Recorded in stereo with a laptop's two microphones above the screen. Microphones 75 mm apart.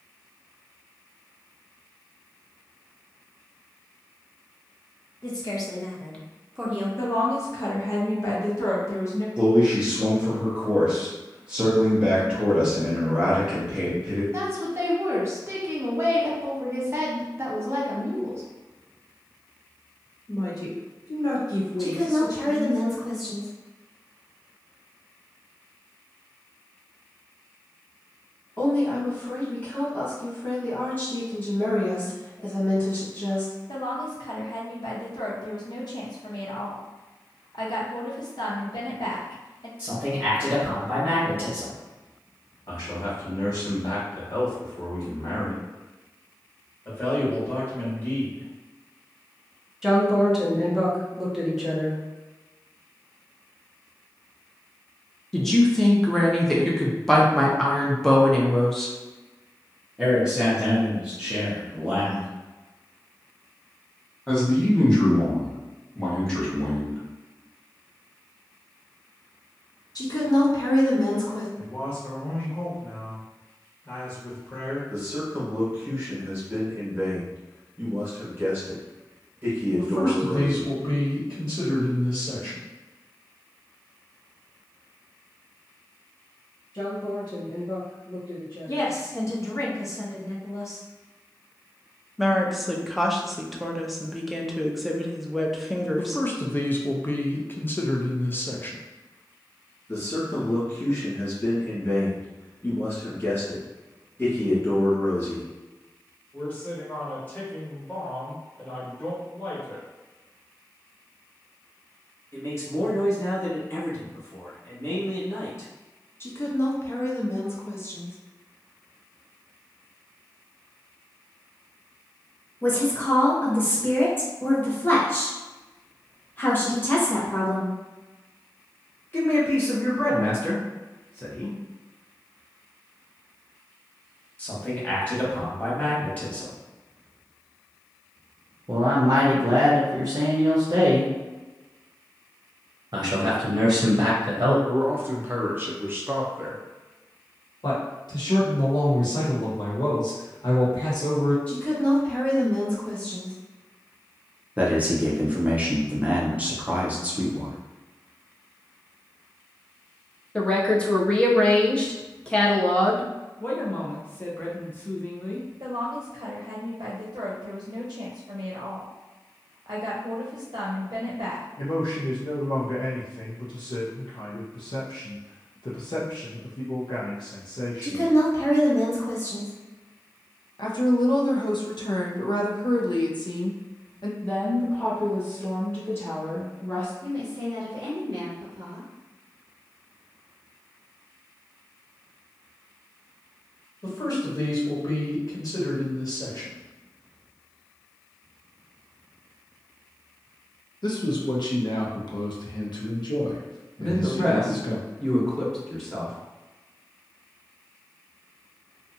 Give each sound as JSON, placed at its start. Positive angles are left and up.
{"t": 5.2, "sound": "a woman speaking", "side_deg": 65, "distance_m": 1.0}
{"t": 7.0, "sound": "a woman speaking", "side_deg": 45, "distance_m": 0.7}
{"t": 9.4, "sound": "a man speaking", "side_deg": -10, "distance_m": 0.6}
{"t": 14.3, "sound": "a woman speaking", "side_deg": -35, "distance_m": 0.9}
{"t": 20.3, "sound": "a woman speaking", "side_deg": 60, "distance_m": 1.0}
{"t": 21.8, "sound": "a woman speaking", "side_deg": 0, "distance_m": 0.9}
{"t": 28.6, "sound": "a woman speaking", "side_deg": 25, "distance_m": 1.5}
{"t": 33.7, "sound": "a woman speaking", "side_deg": 70, "distance_m": 0.9}
{"t": 39.8, "sound": "a man speaking", "side_deg": -25, "distance_m": 1.1}
{"t": 42.7, "sound": "a man speaking", "side_deg": 55, "distance_m": 1.5}
{"t": 46.9, "sound": "a man speaking", "side_deg": 30, "distance_m": 1.4}
{"t": 49.8, "sound": "a woman speaking", "side_deg": -5, "distance_m": 0.6}
{"t": 55.3, "sound": "a man speaking", "side_deg": 5, "distance_m": 0.6}
{"t": 60.0, "sound": "a man speaking", "side_deg": -10, "distance_m": 0.8}
{"t": 64.3, "sound": "a man speaking", "side_deg": 10, "distance_m": 1.0}
{"t": 70.0, "sound": "a woman speaking", "side_deg": 60, "distance_m": 1.1}
{"t": 71.6, "sound": "a man speaking", "side_deg": 30, "distance_m": 1.1}
{"t": 74.9, "sound": "a man speaking", "side_deg": -30, "distance_m": 1.1}
{"t": 79.8, "sound": "a man speaking", "side_deg": 60, "distance_m": 1.3}
{"t": 86.7, "sound": "a woman speaking", "side_deg": 60, "distance_m": 0.8}
{"t": 88.7, "sound": "a woman speaking", "side_deg": 40, "distance_m": 0.8}
{"t": 92.2, "sound": "a woman speaking", "side_deg": 0, "distance_m": 0.5}
{"t": 96.0, "sound": "a man speaking", "side_deg": 25, "distance_m": 0.6}
{"t": 99.9, "sound": "a man speaking", "side_deg": 30, "distance_m": 1.6}
{"t": 106.3, "sound": "a man speaking", "side_deg": 20, "distance_m": 1.1}
{"t": 112.3, "sound": "a man speaking", "side_deg": 35, "distance_m": 1.4}
{"t": 116.2, "sound": "a woman speaking", "side_deg": 35, "distance_m": 0.8}
{"t": 122.6, "sound": "a woman speaking", "side_deg": 25, "distance_m": 0.8}
{"t": 129.1, "sound": "a man speaking", "side_deg": 30, "distance_m": 0.6}
{"t": 134.4, "sound": "a man speaking", "side_deg": 20, "distance_m": 1.1}
{"t": 138.7, "sound": "a man speaking", "side_deg": -50, "distance_m": 0.6}
{"t": 142.9, "sound": "a man speaking", "side_deg": -70, "distance_m": 0.7}
{"t": 144.7, "sound": "a man speaking", "side_deg": -30, "distance_m": 0.5}
{"t": 147.6, "sound": "a man speaking", "side_deg": 70, "distance_m": 1.1}
{"t": 151.5, "sound": "a woman speaking", "side_deg": 20, "distance_m": 1.1}
{"t": 154.6, "sound": "a man speaking", "side_deg": -20, "distance_m": 0.6}
{"t": 160.3, "sound": "a woman speaking", "side_deg": 15, "distance_m": 0.5}
{"t": 163.4, "sound": "a man speaking", "side_deg": 25, "distance_m": 0.6}
{"t": 165.6, "sound": "a woman speaking", "side_deg": -65, "distance_m": 0.6}
{"t": 171.6, "sound": "a man speaking", "side_deg": 80, "distance_m": 0.5}
{"t": 177.8, "sound": "a woman speaking", "side_deg": 35, "distance_m": 1.3}
{"t": 180.6, "sound": "a woman speaking", "side_deg": 85, "distance_m": 0.5}
{"t": 184.2, "sound": "a woman speaking", "side_deg": 30, "distance_m": 1.5}
{"t": 187.0, "sound": "a woman speaking", "side_deg": -70, "distance_m": 0.6}
{"t": 193.8, "sound": "a man speaking", "side_deg": 55, "distance_m": 1.4}
{"t": 200.8, "sound": "a man speaking", "side_deg": 75, "distance_m": 0.7}
{"t": 203.8, "sound": "a man speaking", "side_deg": 5, "distance_m": 1.0}